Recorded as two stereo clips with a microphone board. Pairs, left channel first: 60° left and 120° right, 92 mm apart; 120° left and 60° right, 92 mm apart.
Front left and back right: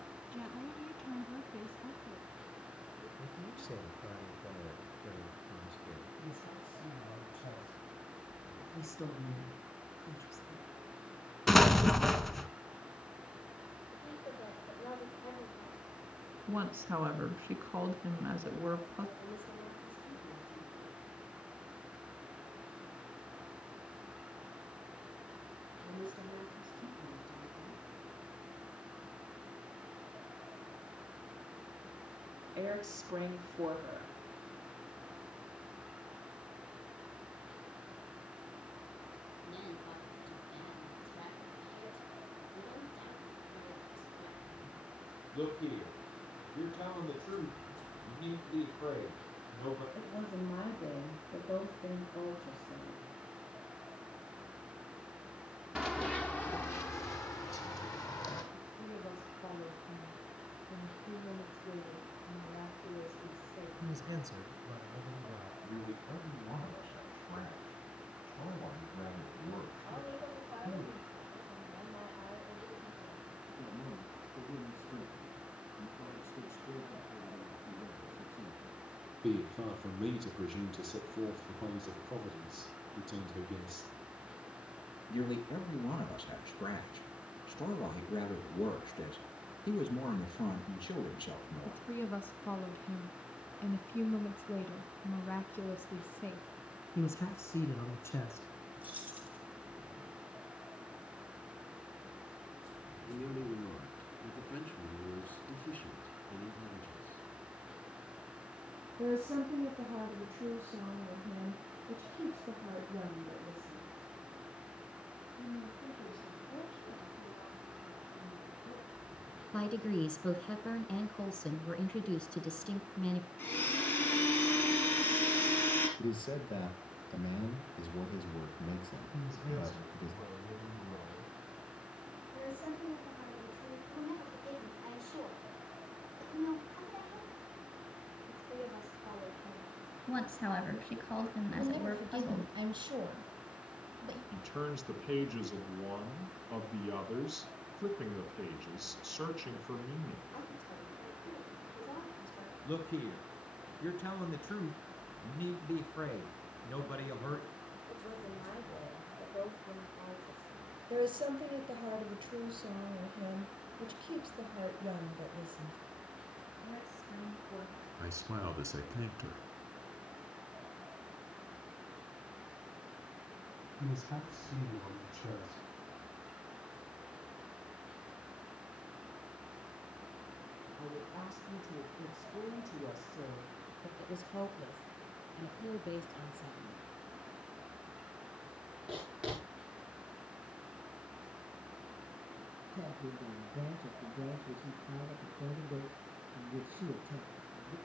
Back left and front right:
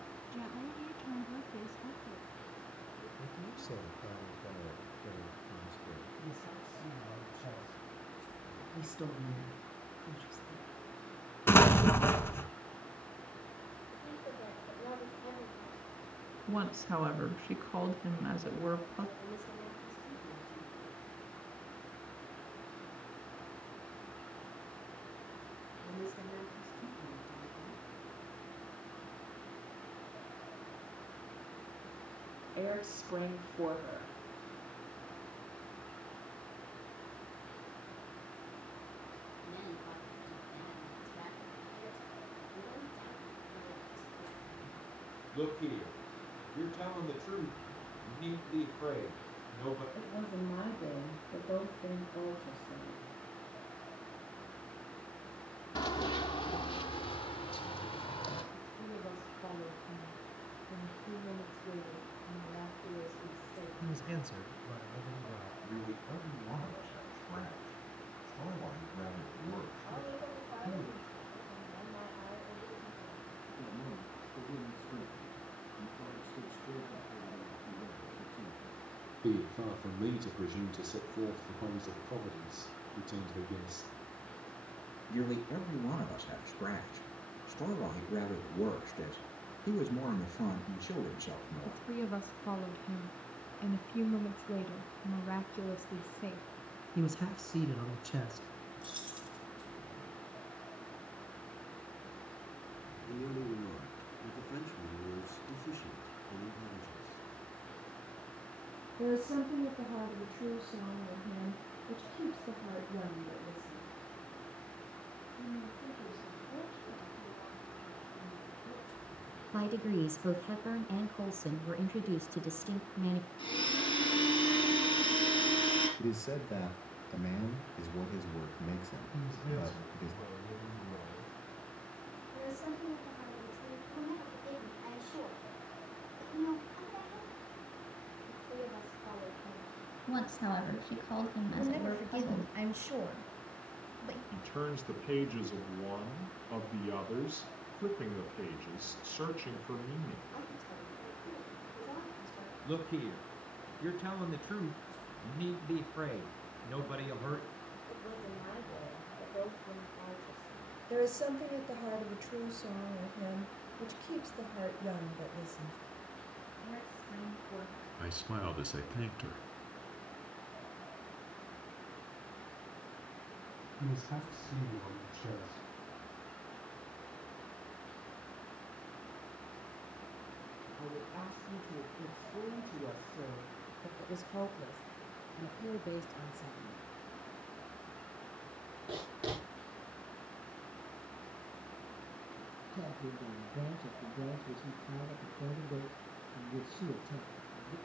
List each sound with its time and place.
0.3 s a woman speaking: 55° right, 1.1 m; by 3.1 s 120° left, 2 m
3.2 s a man speaking: 135° left, 1.8 m
6.2 s a man speaking: 45° left, 10 m
8.7 s a woman speaking: 15° left, 2.5 m
11.5 s an explosion: 145° left, 0.7 m
13.9 s a woman speaking: 100° left, 6 m
16.5 s a woman speaking: 85° right, 1.4 m
19.2 s a woman speaking: 45° left, 4 m
25.8 s a woman speaking: 105° right, 2.5 m
32.6 s a woman speaking: 70° right, 3 m
39.5 s a woman speaking: 55° left, 4.5 m
45.3 s a man speaking: 35° left, 4.5 m
50.0 s a woman speaking: 95° left, 2.5 m
55.8 s running footsteps: 155° left, 0.9 m; by 58.4 s 110° left, 3 m
58.5 s a woman speaking: 60° left, 7.5 m
63.8 s a man speaking: 130° right, 1.6 m
65.6 s a man speaking: 35° left, 8 m
69.8 s a woman speaking: 15° right, 9 m
73.5 s a man speaking: 75° left, 1.8 m
79.2 s a man speaking: 30° right, 4 m
85.1 s a man speaking: 80° left, 2.5 m
91.7 s a woman speaking: 85° left, 1.3 m
97.0 s a man speaking: 35° left, 1.2 m
98.8 s keys jangling: 50° right, 2.5 m
103.1 s a man speaking: 115° left, 1.9 m
109.0 s a woman speaking: 55° right, 4 m
115.4 s a woman speaking: 85° left, 4.5 m
119.5 s a woman speaking: 15° right, 1.5 m
123.4 s a blender: 120° left, 3 m
126.0 s a man speaking: 70° left, 2.5 m
129.1 s a man speaking: 100° left, 7 m
132.3 s a woman speaking: 15° right, 8 m
133.9 s a woman speaking: 25° right, 9.5 m
138.3 s a woman speaking: 30° right, 8.5 m
140.1 s a woman speaking: 130° left, 2 m
141.5 s a woman speaking: 115° right, 1.9 m
144.3 s a man speaking: 40° right, 1.7 m
150.3 s a woman speaking: 75° left, 8.5 m
152.7 s a man speaking: 5° left, 1.7 m
157.9 s a woman speaking: 70° left, 7 m
160.9 s a woman speaking: 100° right, 2 m
166.6 s a woman speaking: 55° left, 1.9 m
168.0 s a man speaking: 125° right, 1.4 m
173.8 s a man speaking: 30° right, 9 m
180.8 s a woman speaking: 5° left, 3 m
184.0 s a woman speaking: 70° left, 2.5 m
188.9 s writing: 35° right, 8 m
192.7 s a man speaking: 55° right, 2 m